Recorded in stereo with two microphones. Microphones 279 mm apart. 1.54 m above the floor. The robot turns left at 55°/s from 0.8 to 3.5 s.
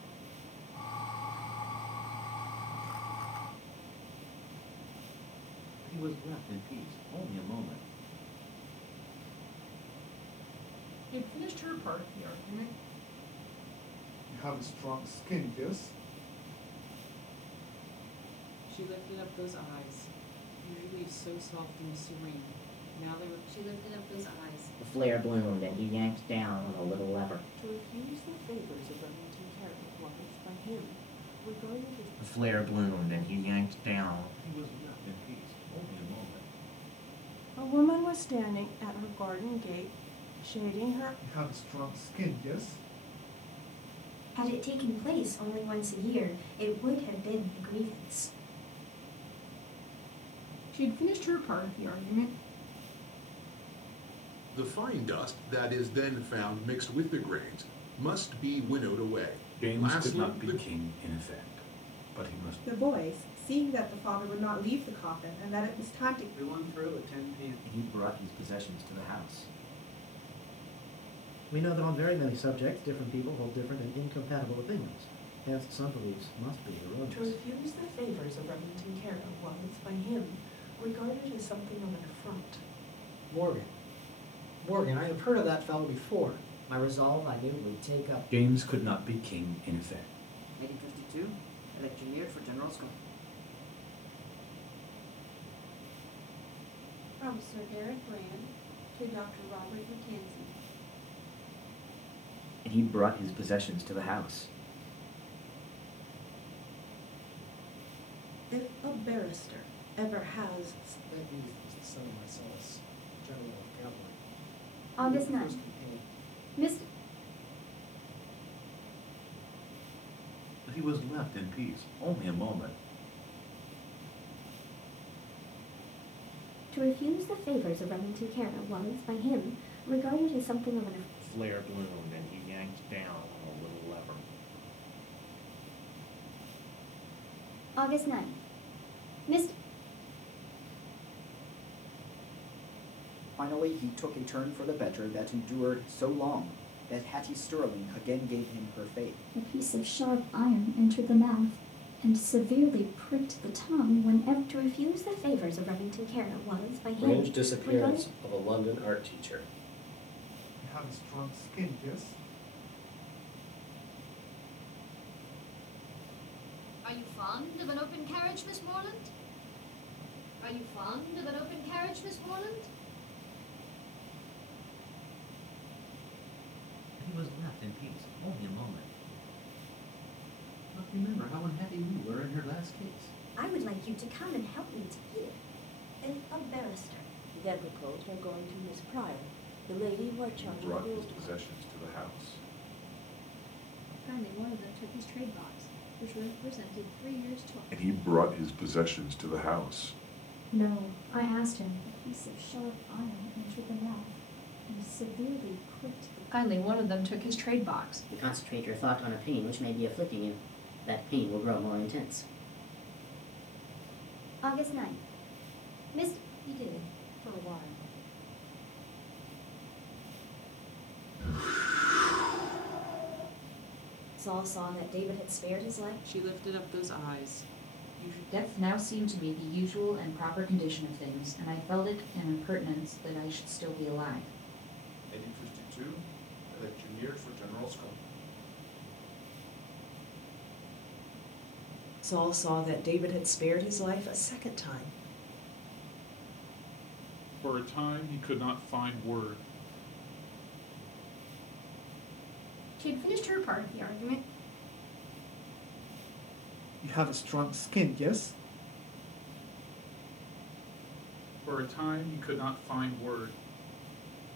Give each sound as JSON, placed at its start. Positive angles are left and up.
{"t": 5.8, "sound": "a man speaking", "side_deg": -5, "distance_m": 0.7}
{"t": 11.1, "sound": "a woman speaking", "side_deg": -20, "distance_m": 1.6}
{"t": 14.3, "sound": "a man speaking", "side_deg": 5, "distance_m": 2.0}
{"t": 18.7, "sound": "a woman speaking", "side_deg": 40, "distance_m": 0.8}
{"t": 23.5, "sound": "a woman speaking", "side_deg": 15, "distance_m": 3.0}
{"t": 24.8, "sound": "a man speaking", "side_deg": 20, "distance_m": 3.0}
{"t": 27.6, "sound": "a woman speaking", "side_deg": -20, "distance_m": 1.1}
{"t": 32.2, "sound": "a man speaking", "side_deg": -65, "distance_m": 0.9}
{"t": 34.4, "sound": "a man speaking", "side_deg": -30, "distance_m": 1.5}
{"t": 37.6, "sound": "a woman speaking", "side_deg": 15, "distance_m": 0.9}
{"t": 41.2, "sound": "a man speaking", "side_deg": -35, "distance_m": 1.1}
{"t": 44.4, "sound": "a woman speaking", "side_deg": 15, "distance_m": 2.5}
{"t": 50.7, "sound": "a woman speaking", "side_deg": 80, "distance_m": 0.7}
{"t": 54.5, "sound": "a man speaking", "side_deg": -60, "distance_m": 0.8}
{"t": 59.6, "sound": "a man speaking", "side_deg": 5, "distance_m": 1.7}
{"t": 62.7, "sound": "a woman speaking", "side_deg": 20, "distance_m": 3.0}
{"t": 66.3, "sound": "a man speaking", "side_deg": -10, "distance_m": 1.7}
{"t": 67.7, "sound": "a man speaking", "side_deg": -60, "distance_m": 0.9}
{"t": 71.5, "sound": "a man speaking", "side_deg": 65, "distance_m": 0.7}
{"t": 77.1, "sound": "a woman speaking", "side_deg": 0, "distance_m": 3.5}
{"t": 83.3, "sound": "a man speaking", "side_deg": -10, "distance_m": 1.5}
{"t": 86.7, "sound": "a man speaking", "side_deg": -75, "distance_m": 0.8}
{"t": 88.3, "sound": "a man speaking", "side_deg": -30, "distance_m": 1.5}
{"t": 90.6, "sound": "a man speaking", "side_deg": -70, "distance_m": 0.6}
{"t": 97.2, "sound": "a woman speaking", "side_deg": -15, "distance_m": 1.9}
{"t": 102.7, "sound": "a man speaking", "side_deg": 5, "distance_m": 0.8}
{"t": 108.5, "sound": "a woman speaking", "side_deg": -40, "distance_m": 0.8}
{"t": 111.0, "sound": "a man speaking", "side_deg": 15, "distance_m": 2.0}
{"t": 115.0, "sound": "a woman speaking", "side_deg": 5, "distance_m": 1.7}
{"t": 120.7, "sound": "a man speaking", "side_deg": 5, "distance_m": 1.4}
{"t": 126.7, "sound": "a woman speaking", "side_deg": 5, "distance_m": 1.1}
{"t": 131.2, "sound": "a man speaking", "side_deg": -30, "distance_m": 0.8}
{"t": 137.8, "sound": "a woman speaking", "side_deg": 20, "distance_m": 1.2}
{"t": 143.4, "sound": "a man speaking", "side_deg": -5, "distance_m": 1.1}
{"t": 149.3, "sound": "a woman speaking", "side_deg": -15, "distance_m": 0.9}
{"t": 154.5, "sound": "a woman speaking", "side_deg": 0, "distance_m": 1.7}
{"t": 157.0, "sound": "a man speaking", "side_deg": 20, "distance_m": 1.4}
{"t": 160.6, "sound": "a man speaking", "side_deg": 10, "distance_m": 3.5}
{"t": 166.8, "sound": "a woman speaking", "side_deg": 70, "distance_m": 0.8}
{"t": 170.4, "sound": "a woman speaking", "side_deg": 20, "distance_m": 1.8}
{"t": 177.0, "sound": "a man speaking", "side_deg": -65, "distance_m": 0.9}
{"t": 180.7, "sound": "a man speaking", "side_deg": 35, "distance_m": 1.6}
{"t": 183.4, "sound": "a woman speaking", "side_deg": 0, "distance_m": 2.5}
{"t": 186.0, "sound": "a woman speaking", "side_deg": 10, "distance_m": 3.5}
{"t": 187.3, "sound": "a woman speaking", "side_deg": -20, "distance_m": 1.1}
{"t": 190.3, "sound": "a man speaking", "side_deg": 5, "distance_m": 2.5}
{"t": 194.1, "sound": "a woman speaking", "side_deg": 25, "distance_m": 2.5}
{"t": 197.7, "sound": "a man speaking", "side_deg": -5, "distance_m": 1.0}
{"t": 200.5, "sound": "a woman speaking", "side_deg": 25, "distance_m": 1.8}
{"t": 201.8, "sound": "a woman speaking", "side_deg": -10, "distance_m": 1.0}
{"t": 206.3, "sound": "a woman speaking", "side_deg": -5, "distance_m": 1.5}
{"t": 208.1, "sound": "a man speaking", "side_deg": 30, "distance_m": 1.9}
{"t": 214.4, "sound": "a woman speaking", "side_deg": 25, "distance_m": 1.6}
{"t": 216.5, "sound": "a woman speaking", "side_deg": 10, "distance_m": 1.6}
{"t": 221.2, "sound": "a whoosh", "side_deg": 25, "distance_m": 2.0}
{"t": 224.2, "sound": "a woman speaking", "side_deg": -15, "distance_m": 1.6}
{"t": 226.1, "sound": "a woman speaking", "side_deg": -60, "distance_m": 0.6}
{"t": 228.3, "sound": "a woman speaking", "side_deg": -15, "distance_m": 1.4}
{"t": 235.1, "sound": "a man speaking", "side_deg": -5, "distance_m": 3.0}
{"t": 242.0, "sound": "a woman speaking", "side_deg": 35, "distance_m": 1.1}
{"t": 247.4, "sound": "a man speaking", "side_deg": 30, "distance_m": 0.8}
{"t": 252.8, "sound": "a woman speaking", "side_deg": 15, "distance_m": 2.5}
{"t": 256.8, "sound": "a man speaking", "side_deg": -20, "distance_m": 0.7}
{"t": 261.5, "sound": "a man speaking", "side_deg": 10, "distance_m": 1.9}